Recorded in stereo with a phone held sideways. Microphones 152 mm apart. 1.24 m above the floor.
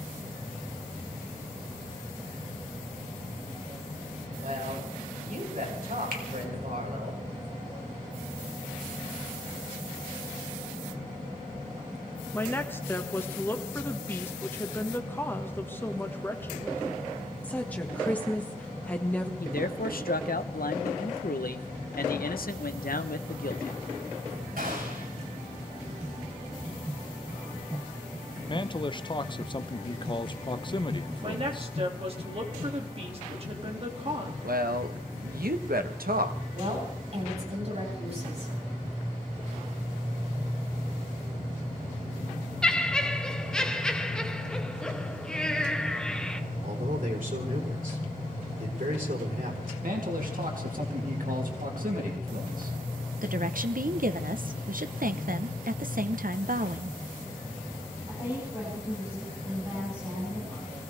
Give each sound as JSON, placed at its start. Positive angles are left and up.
{"t": 4.4, "sound": "a woman speaking", "side_deg": -65, "distance_m": 6.5}
{"t": 6.1, "sound": "a finger snap", "side_deg": -85, "distance_m": 3.0}
{"t": 12.3, "sound": "a woman speaking", "side_deg": 15, "distance_m": 1.3}
{"t": 17.4, "sound": "a woman speaking", "side_deg": 10, "distance_m": 1.6}
{"t": 19.4, "sound": "a man speaking", "side_deg": 80, "distance_m": 0.9}
{"t": 24.6, "sound": "a gunshot", "side_deg": -85, "distance_m": 8.5}
{"t": 28.5, "sound": "a man speaking", "side_deg": 35, "distance_m": 0.6}
{"t": 31.2, "sound": "a woman speaking", "side_deg": -40, "distance_m": 2.5}
{"t": 34.4, "sound": "a woman speaking", "side_deg": -85, "distance_m": 1.0}
{"t": 36.5, "sound": "a woman speaking", "side_deg": -45, "distance_m": 8.5}
{"t": 42.6, "sound": "laughter", "side_deg": 5, "distance_m": 1.5}
{"t": 46.6, "sound": "a man speaking", "side_deg": -70, "distance_m": 3.5}
{"t": 49.8, "sound": "a man speaking", "side_deg": -70, "distance_m": 2.5}
{"t": 53.2, "sound": "a woman speaking", "side_deg": -70, "distance_m": 0.9}
{"t": 58.1, "sound": "a woman speaking", "side_deg": -20, "distance_m": 9.0}